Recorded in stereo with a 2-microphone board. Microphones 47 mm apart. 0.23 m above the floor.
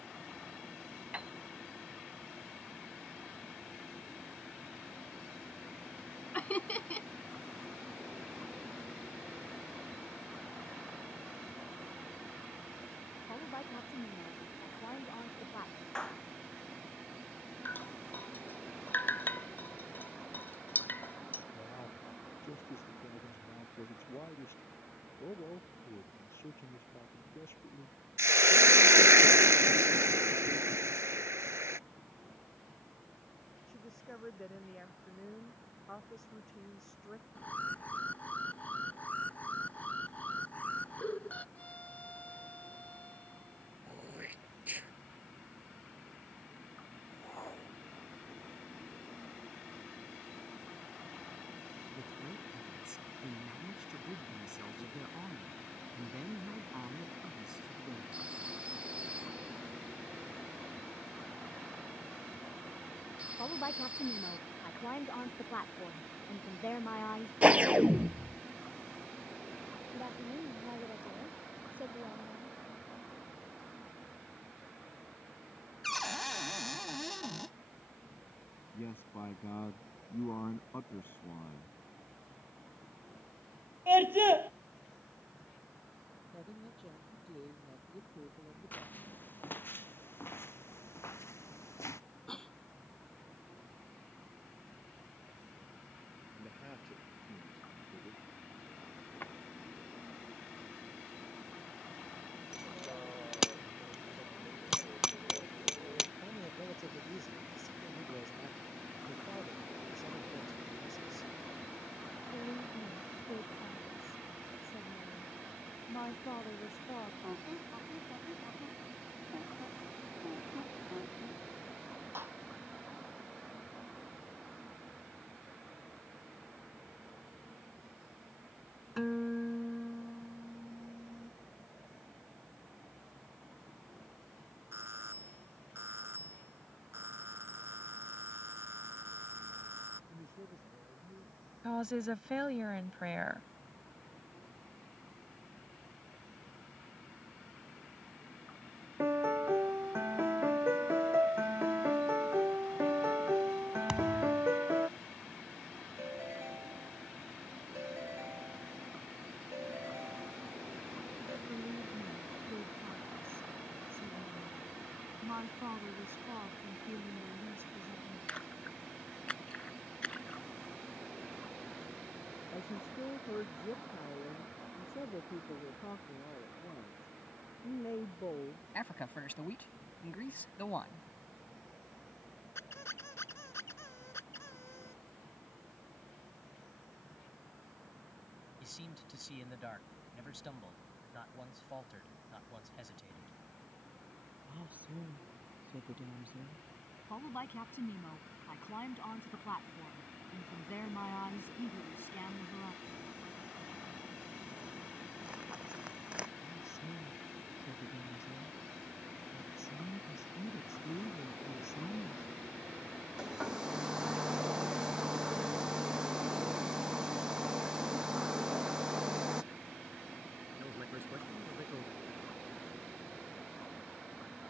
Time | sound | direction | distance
1.1 | a piano | 25° right (ahead or behind) | ?
6.3 | laughter | 35° left (ahead or behind) | ?
13.3 | a woman speaking | 70° left (ahead or behind) | ?
15.9 | a clap | 15° left (ahead or behind) | ?
17.6 | dripping | 45° left (ahead or behind) | ?
21.5 | a man speaking | 60° left (ahead or behind) | ?
28.2 | a hiss | 85° right | ?
33.7 | a woman speaking | 5° left (ahead or behind) | ?
37.4 | an alarm | 35° left (ahead or behind) | ?
41.5 | a violin | 35° left (ahead or behind) | ?
43.9 | throat clearing | 40° right (ahead or behind) | ?
47.1 | a whoosh | 75° left (ahead or behind) | ?
51.9 | a man speaking | 20° right (ahead or behind) | ?
58.1 | a phone ringing | 25° right (ahead or behind) | ?
63.4 | a woman speaking | 35° left (ahead or behind) | ?
67.4 | a whoosh | 25° right (ahead or behind) | ?
69.9 | a woman speaking | 35° right (ahead or behind) | ?
75.8 | a cupboard door | centre (ahead or behind) | ?
78.7 | a man speaking | 50° left (ahead or behind) | ?
83.9 | a scream | 45° right (ahead or behind) | ?
86.3 | a woman speaking | 5° left (ahead or behind) | ?
88.7 | footsteps | 35° left (ahead or behind) | ?
92.3 | a cough | 10° left (ahead or behind) | ?
96.3 | a man speaking | 5° left (ahead or behind) | ?
99.2 | a drawer | 45° left (ahead or behind) | ?
102.5 | a bicycle bell | 10° right (ahead or behind) | ?
106.2 | a man speaking | centre (ahead or behind) | ?
112.3 | a woman speaking | 85° left | ?
117.2 | a squeak | 25° right (ahead or behind) | ?
122.1 | a gunshot | 55° right (ahead or behind) | ?
129.0 | a guitar | 5° right (ahead or behind) | ?
134.7 | a doorbell | 60° right (ahead or behind) | ?
140.1 | a man speaking | 70° right (ahead or behind) | ?
141.6 | a woman speaking | 15° right (ahead or behind) | ?
149.0 | a piano | 55° right (ahead or behind) | ?
153.9 | a thud | 15° right (ahead or behind) | ?
156.0 | a ringtone | 75° right (ahead or behind) | ?
161.5 | a woman speaking | 55° right (ahead or behind) | ?
168.3 | a splash | 25° left (ahead or behind) | ?
172.5 | a woman speaking | 65° left (ahead or behind) | ?
178.7 | a man speaking | 35° left (ahead or behind) | ?
182.6 | a squeak | 65° left (ahead or behind) | ?
188.6 | a man speaking | 5° right (ahead or behind) | ?
194.5 | a woman speaking | 35° right (ahead or behind) | ?
197.1 | a woman speaking | 50° left (ahead or behind) | ?
202.8 | crumpling | 25° right (ahead or behind) | ?
206.4 | a woman speaking | 75° left (ahead or behind) | ?
213.2 | a hair dryer | 20° right (ahead or behind) | ?
220.6 | a man speaking | 60° right (ahead or behind) | ?